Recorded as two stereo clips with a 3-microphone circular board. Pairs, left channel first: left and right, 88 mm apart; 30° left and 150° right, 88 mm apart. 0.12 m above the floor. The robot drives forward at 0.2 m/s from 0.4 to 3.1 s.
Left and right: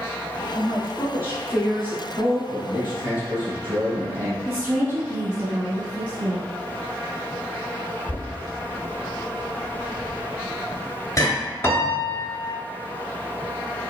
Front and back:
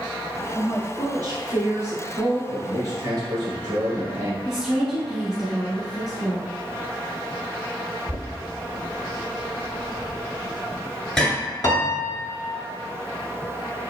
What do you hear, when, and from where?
0.6 s a woman speaking: 140° right, 1.4 m; by 2.4 s 150° right, 1.6 m
2.5 s a man speaking: 145° right, 1.8 m; by 4.3 s 150° right, 1.9 m
4.5 s a woman speaking: 80° right, 1.1 m
8.1 s knocking: 110° left, 1.4 m
11.6 s a piano: 45° left, 0.5 m